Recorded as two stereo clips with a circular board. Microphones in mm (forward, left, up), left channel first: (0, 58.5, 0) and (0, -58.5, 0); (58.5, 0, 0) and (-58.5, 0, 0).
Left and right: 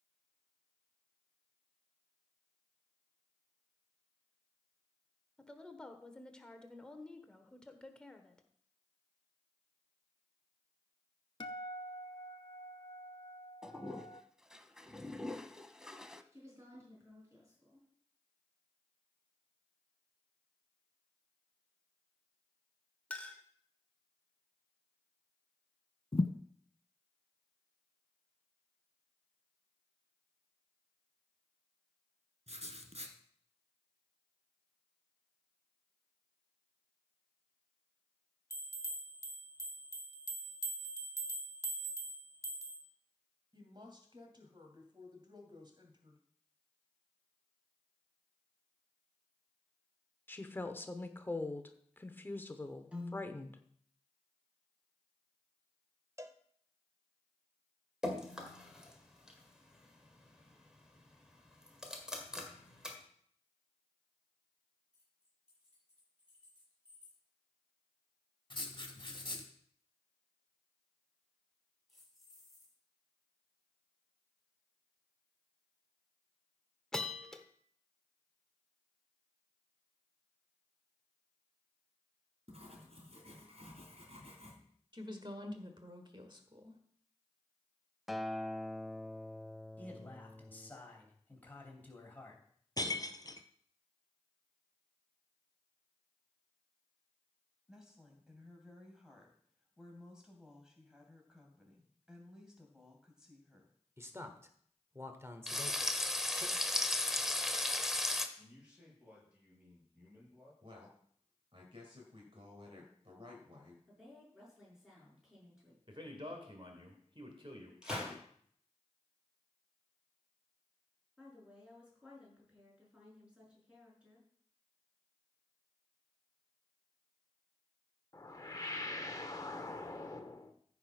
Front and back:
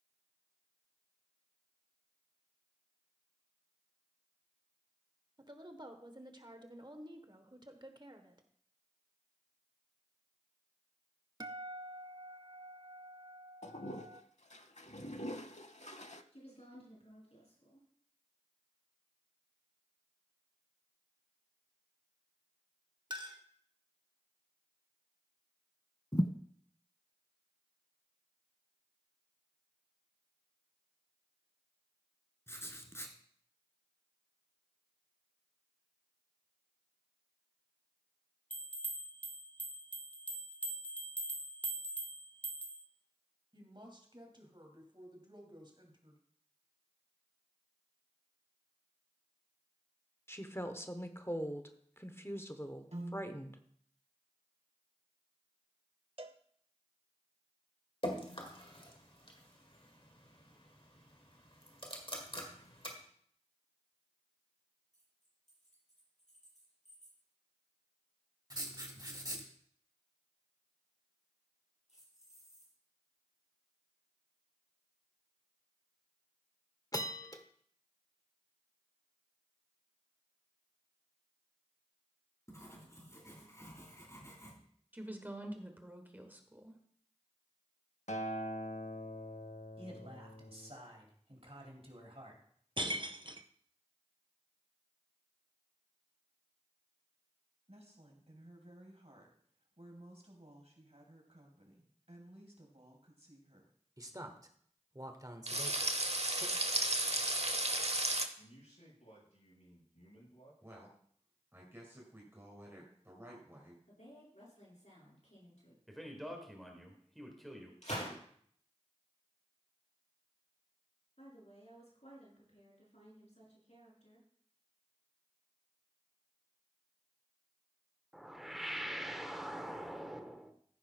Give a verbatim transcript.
But the little boat was in the charge of an old negro who took good care of it. She was going to the parochial school. He must get to her before the Drilgos enter. She felt suddenly cold, confused a little, frightened. She was going to the parochial school. He had laughed and sighed and caught him to her heart. Nestling in her very heart, where most of all she had her company, and least of all could see her. He stopped, walked on sedately. When you say blood, do you mean human blood? Well, I guess if we go at it the right way... A vague rustling sound came into it. If any dog came on you, he would kill you. By the way, I was quite unprepared to find him such a character.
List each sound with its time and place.
5.4 s a woman speaking: 170° left, 1.2 m
11.4 s a guitar: 130° left, 0.7 m
13.6 s a toilet flushing: 5° right, 0.6 m
16.3 s a woman speaking: 25° right, 4 m
23.1 s a clink: 160° left, 1.0 m
26.1 s a thud: 55° left, 0.7 m
32.5 s writing: 70° right, 1.2 m
38.5 s a bell: 60° left, 1.1 m
43.5 s a woman speaking: 135° right, 2.5 m
50.3 s a woman speaking: 40° left, 0.9 m
52.9 s a piano: 170° right, 3 m
56.2 s a cowbell: 150° right, 0.7 m
58.0 s dripping: 10° right, 1.8 m
64.9 s keys jangling: 10° right, 8 m
68.5 s writing: 130° left, 1.6 m
71.9 s keys jangling: straight ahead, 5.5 m
76.9 s a bell: 10° left, 0.9 m
82.5 s writing: 65° right, 3 m
84.9 s a woman speaking: 110° right, 1.5 m
88.1 s a guitar: straight ahead, 0.6 m
89.8 s a man speaking: 160° left, 3 m
92.8 s breaking glass: 140° left, 0.8 m
97.7 s a woman speaking: 175° right, 3 m
104.0 s a man speaking: 145° right, 1.2 m
105.5 s frying: 175° right, 0.9 m
108.4 s a man speaking: 10° right, 7.5 m
110.6 s a man speaking: 115° right, 2 m
113.9 s a woman speaking: 5° right, 6.5 m
115.9 s a man speaking: 90° right, 1.8 m
117.8 s a gunshot: 5° right, 5.5 m
121.2 s a woman speaking: 10° right, 5.5 m
128.1 s a whoosh: 95° left, 0.9 m